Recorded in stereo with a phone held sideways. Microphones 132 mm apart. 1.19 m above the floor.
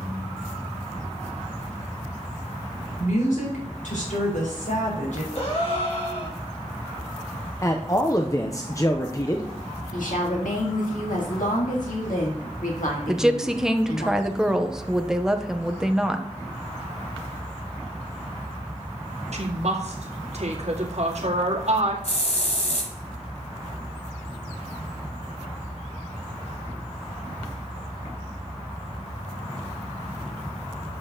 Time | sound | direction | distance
3.0 | a woman speaking | 85° left | 5 m
5.3 | a gasp | 55° left (ahead or behind) | 2.5 m
7.6 | a man speaking | 25° left (ahead or behind) | 0.7 m
9.9 | a woman speaking | 90° left | 1.8 m
13.1 | a woman speaking | 5° right (ahead or behind) | 0.8 m
19.3 | a woman speaking | 60° right (ahead or behind) | 2.0 m
22.0 | a hiss | 55° left (ahead or behind) | 1.6 m